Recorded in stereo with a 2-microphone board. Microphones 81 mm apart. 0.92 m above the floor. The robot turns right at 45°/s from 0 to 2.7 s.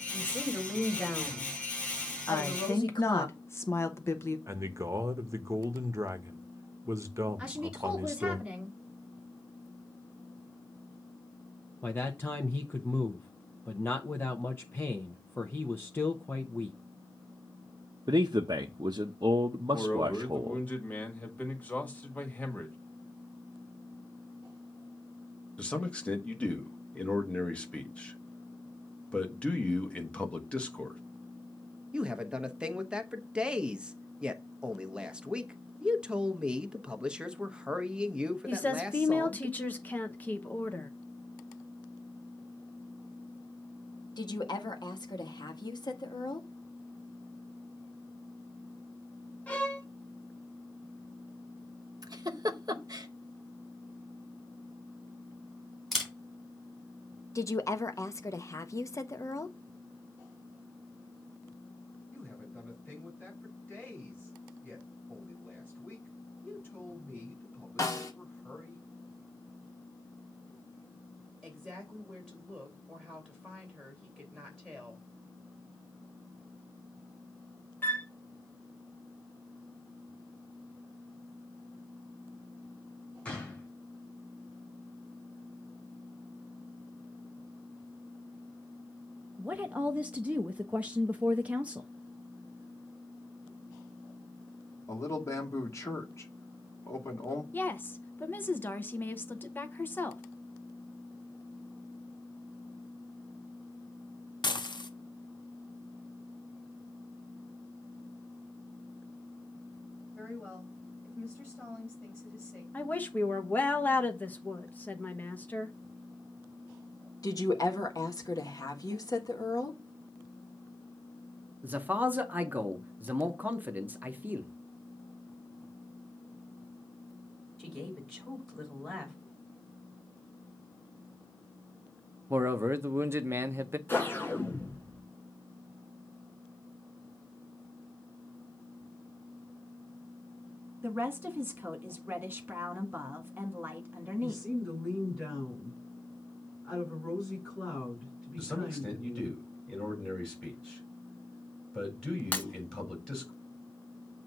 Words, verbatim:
You seem to lean down. I think not, smiled the bibliot. And the god of the golden dragon was dumb I should be told what is happening. By that time he could move, but not without much pain, for he was still quite weak. Beneath the bank was an old musquash hole. The wounded man had been exhausted by hemorrhage. To some extent you do, in ordinary speech. But do you in public discourse? You haven't done a thing with that for days. Yet, only last week, you told me the publishers were hurrying you for he that last song. He says female teachers can't keep order. Did you ever ask her to have you, said the Earl? Did you ever ask her to have you, said the Earl? You haven't done a thing with that for days. Yet, only last week, you told me the publishers were hurrying. Exactly where to look or how to find her, he could not tell. What had all this to do with the question before the council? A little bamboo church, open only. Yes, but Missus Darcy may have slipped it back herself. Very well. If Mister Stallings thinks it is safe. I wish we were well out of this wood, said my master. Did you ever ask her to have you, said the Earl? The farther I go, the more confidence I feel. She gave a choked little laugh. Moreover, the wounded man had been... The rest of his coat is reddish-brown above and light underneath. He seemed to lean down out of a rosy cloud to be To some extent you do, in ordinary speech. But do you in public discourse?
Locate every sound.
0.1 s a woman speaking: 30° right, 1.5 m; by 3.3 s 90° left, 1.5 m
2.3 s a woman speaking: 25° left (ahead or behind), 0.9 m; by 4.4 s 35° left (ahead or behind), 0.9 m
4.5 s a man speaking: 40° right (ahead or behind), 0.9 m
7.4 s a woman speaking: 10° right (ahead or behind), 2 m
11.8 s a man speaking: 30° left (ahead or behind), 0.7 m
18.1 s a man speaking: 60° right (ahead or behind), 0.5 m
19.7 s a man speaking: 20° left (ahead or behind), 1.5 m
25.6 s a man speaking: 15° left (ahead or behind), 1.2 m
31.9 s a man speaking: 10° right (ahead or behind), 0.8 m
38.5 s a woman speaking: 20° left (ahead or behind), 0.8 m
44.2 s a woman speaking: 60° left (ahead or behind), 1.2 m
49.5 s a violin: 20° left (ahead or behind), 1.4 m
52.0 s a giggle: 55° right (ahead or behind), 0.9 m
55.9 s a camera shutter: centre (ahead or behind), 2.5 m
57.4 s a woman speaking: 40° left (ahead or behind), 0.7 m
62.1 s a man speaking: 20° left (ahead or behind), 5.5 m
67.8 s a snare drum: 40° left (ahead or behind), 1.5 m
71.4 s a woman speaking: 5° left (ahead or behind), 2.5 m
77.8 s a flute: 25° left (ahead or behind), 0.9 m
83.2 s a gunshot: 15° left (ahead or behind), 2.5 m
89.4 s a woman speaking: 20° right (ahead or behind), 0.5 m
94.9 s a man speaking: 35° left (ahead or behind), 1.9 m
97.5 s a woman speaking: 25° left (ahead or behind), 0.8 m
104.4 s dishes clattering: 70° left (ahead or behind), 0.7 m
110.2 s a woman speaking: 15° left (ahead or behind), 5.5 m
112.7 s a woman speaking: 20° left (ahead or behind), 1.0 m
117.2 s a woman speaking: 50° left (ahead or behind), 1.3 m
121.6 s a man speaking: 25° right (ahead or behind), 0.8 m
127.6 s a woman speaking: 5° left (ahead or behind), 3 m
132.3 s a man speaking: 35° right (ahead or behind), 0.7 m
133.9 s a whoosh: 25° left (ahead or behind), 1.6 m
140.8 s a woman speaking: 25° right (ahead or behind), 1.6 m
144.2 s a woman speaking: 5° left (ahead or behind), 5 m
148.4 s a man speaking: 5° left (ahead or behind), 4 m
152.3 s breaking glass: 25° left (ahead or behind), 1.0 m